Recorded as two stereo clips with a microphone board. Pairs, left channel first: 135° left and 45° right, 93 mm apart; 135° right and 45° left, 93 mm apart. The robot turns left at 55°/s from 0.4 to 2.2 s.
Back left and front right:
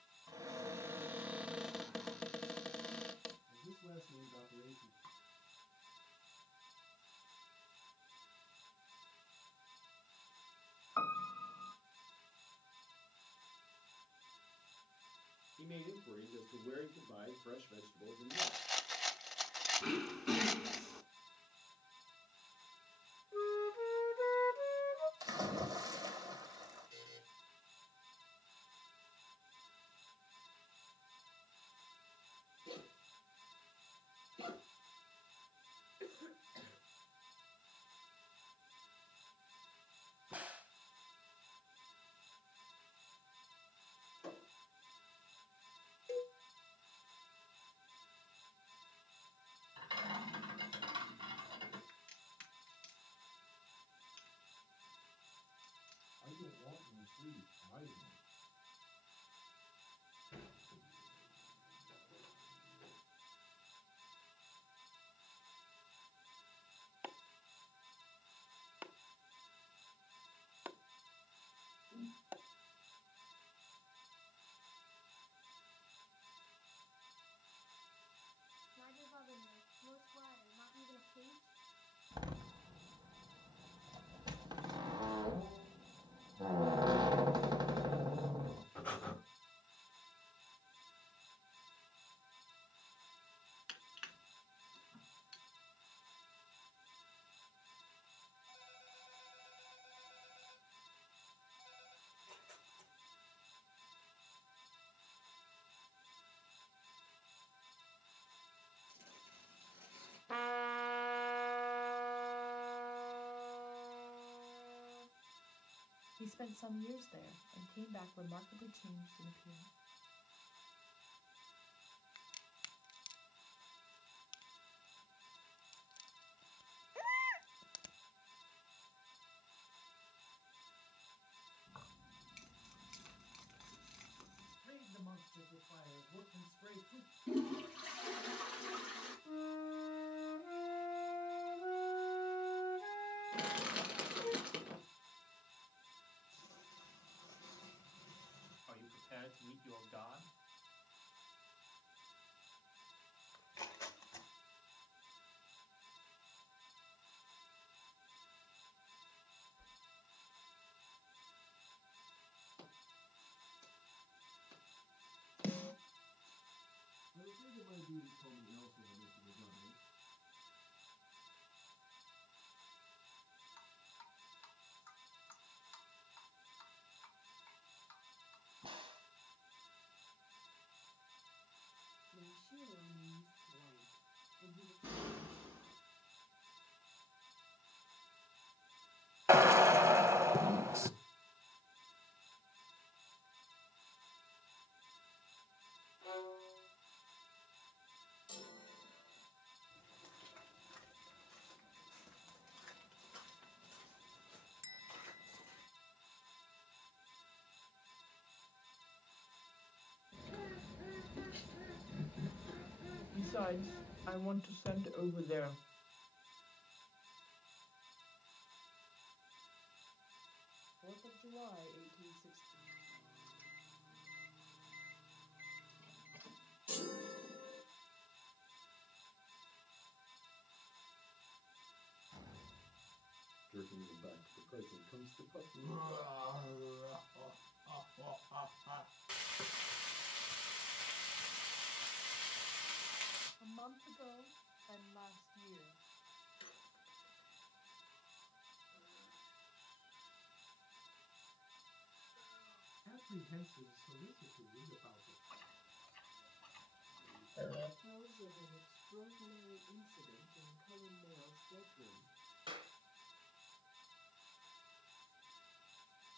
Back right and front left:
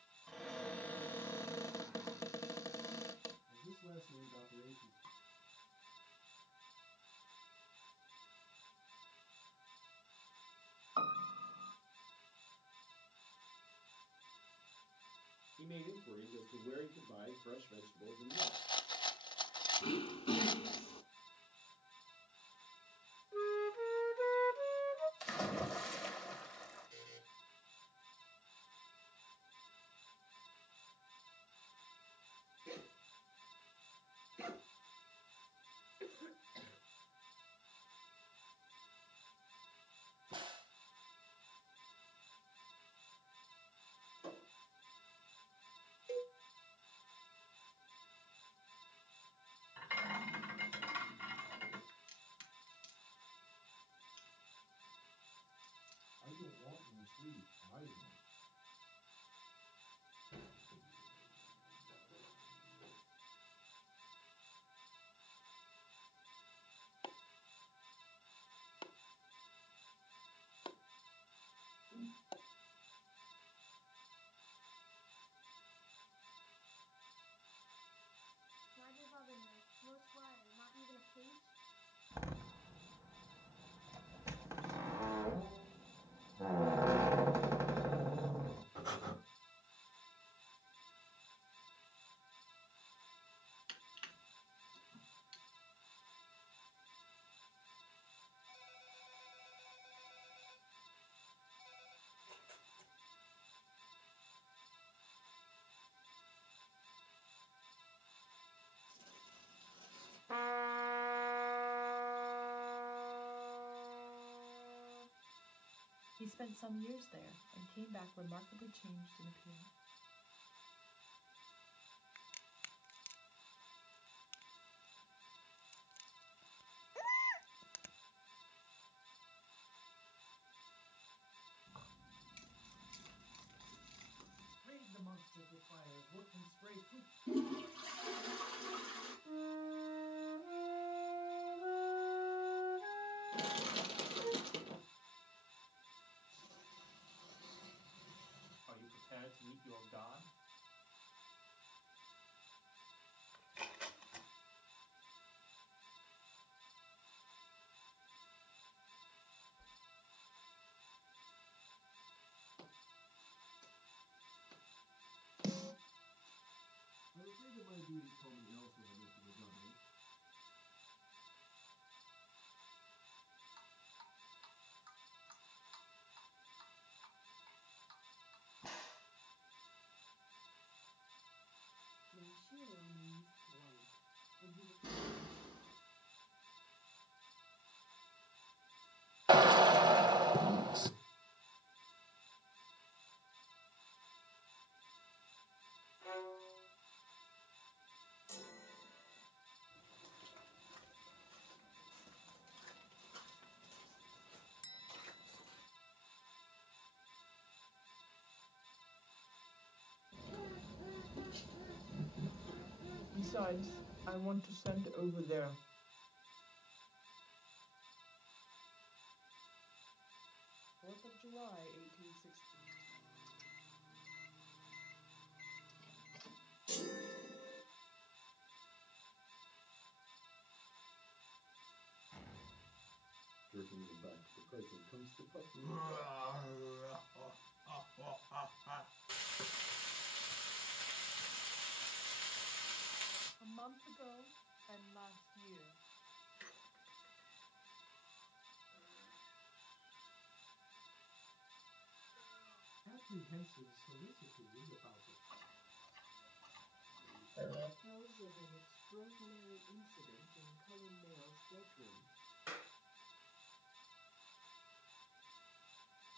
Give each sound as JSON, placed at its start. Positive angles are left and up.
{"t": 0.3, "sound": "a cupboard door", "azimuth_deg": -55, "distance_m": 0.7}
{"t": 3.5, "sound": "a man speaking", "azimuth_deg": 80, "distance_m": 3.0}
{"t": 5.0, "sound": "dishes clattering", "azimuth_deg": 65, "distance_m": 3.0}
{"t": 11.0, "sound": "a piano", "azimuth_deg": 70, "distance_m": 0.7}
{"t": 15.6, "sound": "a man speaking", "azimuth_deg": 50, "distance_m": 4.0}
{"t": 18.3, "sound": "a rattle", "azimuth_deg": -135, "distance_m": 0.6}
{"t": 19.8, "sound": "throat clearing", "azimuth_deg": -135, "distance_m": 0.6}
{"t": 23.3, "sound": "a flute", "azimuth_deg": 140, "distance_m": 1.2}
{"t": 25.2, "sound": "a splash", "azimuth_deg": -50, "distance_m": 1.4}
{"t": 26.9, "sound": "a buzzer", "azimuth_deg": 0, "distance_m": 2.5}
{"t": 32.7, "sound": "a zipper", "azimuth_deg": -25, "distance_m": 4.0}
{"t": 36.0, "sound": "a cough", "azimuth_deg": 10, "distance_m": 5.0}
{"t": 40.3, "sound": "a crack", "azimuth_deg": 30, "distance_m": 0.8}
{"t": 44.2, "sound": "a thud", "azimuth_deg": 45, "distance_m": 4.0}
{"t": 46.1, "sound": "a cowbell", "azimuth_deg": 80, "distance_m": 1.9}
{"t": 49.8, "sound": "a rattle", "azimuth_deg": -20, "distance_m": 2.0}
{"t": 51.9, "sound": "a crack", "azimuth_deg": 55, "distance_m": 4.5}
{"t": 56.2, "sound": "a man speaking", "azimuth_deg": 75, "distance_m": 1.7}
{"t": 60.3, "sound": "a sliding door", "azimuth_deg": 70, "distance_m": 4.0}
{"t": 67.0, "sound": "chopping", "azimuth_deg": -115, "distance_m": 0.6}
{"t": 71.9, "sound": "a whoosh", "azimuth_deg": 5, "distance_m": 4.5}
{"t": 78.8, "sound": "a woman speaking", "azimuth_deg": 10, "distance_m": 3.5}
{"t": 82.1, "sound": "a door slam", "azimuth_deg": -10, "distance_m": 1.1}
{"t": 88.8, "sound": "breathing", "azimuth_deg": 65, "distance_m": 2.0}
{"t": 93.7, "sound": "crushing", "azimuth_deg": 40, "distance_m": 2.5}
{"t": 98.5, "sound": "a ringtone", "azimuth_deg": 35, "distance_m": 6.0}
{"t": 102.1, "sound": "tearing paper", "azimuth_deg": 40, "distance_m": 6.0}
{"t": 108.9, "sound": "tearing paper", "azimuth_deg": 20, "distance_m": 2.0}
{"t": 110.3, "sound": "a trumpet", "azimuth_deg": 40, "distance_m": 1.4}
{"t": 116.2, "sound": "a woman speaking", "azimuth_deg": 110, "distance_m": 1.6}
{"t": 122.2, "sound": "a crack", "azimuth_deg": 160, "distance_m": 0.5}
{"t": 127.0, "sound": "a baby crying", "azimuth_deg": -100, "distance_m": 0.7}
{"t": 131.7, "sound": "keys jangling", "azimuth_deg": 40, "distance_m": 1.8}
{"t": 134.6, "sound": "a man speaking", "azimuth_deg": 75, "distance_m": 2.5}
{"t": 137.3, "sound": "a toilet flushing", "azimuth_deg": 35, "distance_m": 4.5}
{"t": 139.2, "sound": "a flute", "azimuth_deg": 65, "distance_m": 4.5}
{"t": 143.3, "sound": "crushing", "azimuth_deg": 35, "distance_m": 2.5}
{"t": 146.3, "sound": "tearing paper", "azimuth_deg": 85, "distance_m": 4.5}
{"t": 148.7, "sound": "a man speaking", "azimuth_deg": 55, "distance_m": 2.5}
{"t": 153.3, "sound": "tearing paper", "azimuth_deg": 115, "distance_m": 1.2}
{"t": 159.6, "sound": "a whoosh", "azimuth_deg": -95, "distance_m": 0.6}
{"t": 162.6, "sound": "scissors", "azimuth_deg": 10, "distance_m": 4.5}
{"t": 165.4, "sound": "a snare drum", "azimuth_deg": 70, "distance_m": 1.1}
{"t": 167.1, "sound": "a man speaking", "azimuth_deg": -30, "distance_m": 3.0}
{"t": 173.6, "sound": "dripping", "azimuth_deg": 70, "distance_m": 3.0}
{"t": 178.6, "sound": "a crack", "azimuth_deg": -50, "distance_m": 1.4}
{"t": 182.1, "sound": "a woman speaking", "azimuth_deg": 50, "distance_m": 5.0}
{"t": 184.8, "sound": "an explosion", "azimuth_deg": 20, "distance_m": 3.5}
{"t": 189.3, "sound": "a drill", "azimuth_deg": 10, "distance_m": 0.6}
{"t": 196.0, "sound": "a violin", "azimuth_deg": 165, "distance_m": 0.6}
{"t": 198.3, "sound": "a chime", "azimuth_deg": 165, "distance_m": 0.7}
{"t": 199.7, "sound": "footsteps", "azimuth_deg": 65, "distance_m": 4.0}
{"t": 204.6, "sound": "a bell", "azimuth_deg": -100, "distance_m": 0.8}
{"t": 210.1, "sound": "a bird", "azimuth_deg": 25, "distance_m": 2.5}
{"t": 213.1, "sound": "a woman speaking", "azimuth_deg": 75, "distance_m": 1.3}
{"t": 214.7, "sound": "a thud", "azimuth_deg": 65, "distance_m": 1.3}
{"t": 220.8, "sound": "a woman speaking", "azimuth_deg": -55, "distance_m": 1.5}
{"t": 222.5, "sound": "a microwave", "azimuth_deg": -65, "distance_m": 0.8}
{"t": 226.7, "sound": "a chime", "azimuth_deg": 25, "distance_m": 4.0}
{"t": 232.1, "sound": "an explosion", "azimuth_deg": -60, "distance_m": 1.5}
{"t": 233.5, "sound": "a man speaking", "azimuth_deg": 60, "distance_m": 4.0}
{"t": 235.5, "sound": "laughter", "azimuth_deg": -45, "distance_m": 2.0}
{"t": 239.1, "sound": "frying", "azimuth_deg": 35, "distance_m": 3.0}
{"t": 243.4, "sound": "a woman speaking", "azimuth_deg": 160, "distance_m": 1.1}
{"t": 246.4, "sound": "a squeak", "azimuth_deg": 115, "distance_m": 1.0}
{"t": 252.8, "sound": "a man speaking", "azimuth_deg": 75, "distance_m": 4.5}
{"t": 255.3, "sound": "chewing", "azimuth_deg": 60, "distance_m": 1.7}
{"t": 257.8, "sound": "a woman speaking", "azimuth_deg": 5, "distance_m": 3.5}
{"t": 262.5, "sound": "a clap", "azimuth_deg": -25, "distance_m": 2.5}